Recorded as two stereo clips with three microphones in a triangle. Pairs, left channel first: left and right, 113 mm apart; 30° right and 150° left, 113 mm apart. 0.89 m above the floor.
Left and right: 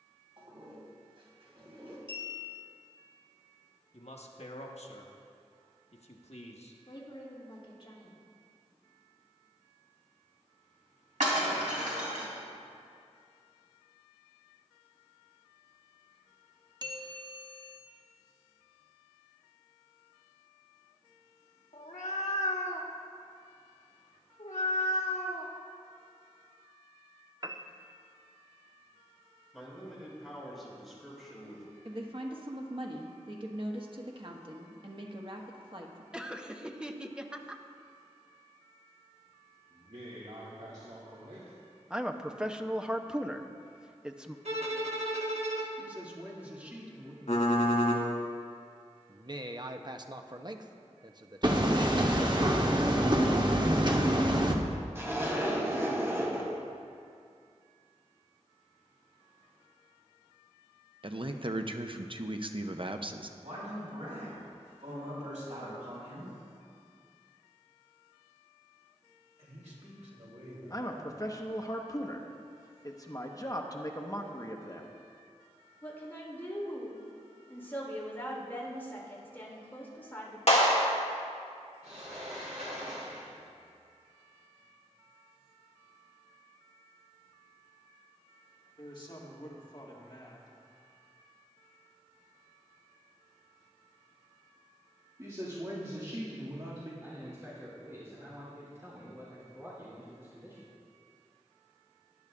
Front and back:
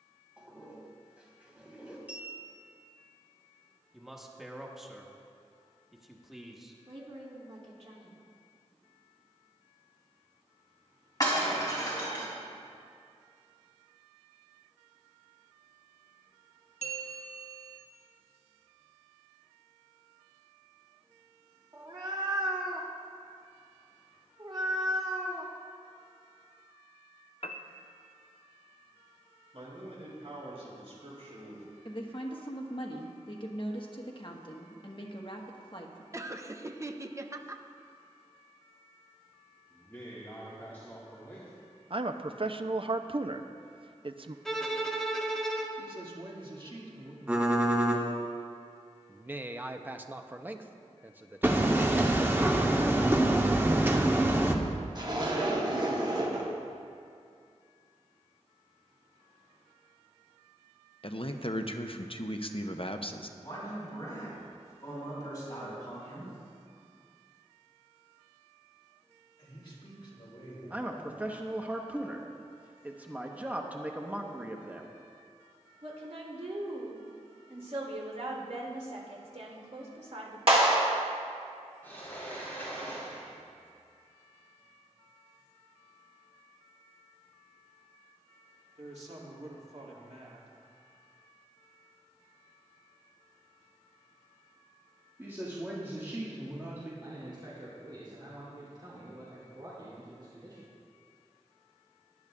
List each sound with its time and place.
0.4 s a toilet flushing: 130° right, 2.5 m
2.1 s a clink: 135° right, 2.5 m
3.9 s a man speaking: 65° left, 1.2 m
6.9 s a woman speaking: 130° left, 1.9 m
11.2 s breaking glass: 90° right, 3.5 m
16.8 s a bell: 35° right, 1.0 m
21.7 s a cat meowing: 95° left, 1.1 m
27.4 s a piano: 40° right, 0.5 m
29.5 s a man speaking: straight behind, 4.5 m
31.9 s a woman speaking: 60° right, 1.2 m
36.1 s laughter: 165° right, 0.7 m
39.7 s a man speaking: 100° right, 1.8 m
41.9 s a man speaking: 170° right, 0.6 m
44.5 s a violin: 115° right, 1.4 m
45.8 s a man speaking: 165° right, 2 m
47.3 s typing on a keyboard: 80° left, 1.6 m
49.1 s a man speaking: 135° right, 0.7 m
51.4 s hammering: 140° right, 0.8 m
55.0 s a zipper: 160° right, 1.8 m
61.0 s a man speaking: 55° right, 0.6 m
63.4 s a man speaking: 90° right, 5 m
69.4 s a man speaking: 75° right, 3 m
70.7 s a man speaking: 85° left, 0.9 m
75.8 s a woman speaking: 160° left, 3 m
80.5 s a clap: 115° left, 2.0 m
81.8 s a sliding door: 105° right, 4 m
88.8 s a man speaking: 140° left, 2 m
95.2 s a man speaking: 145° right, 1.9 m
97.0 s a man speaking: 160° right, 3 m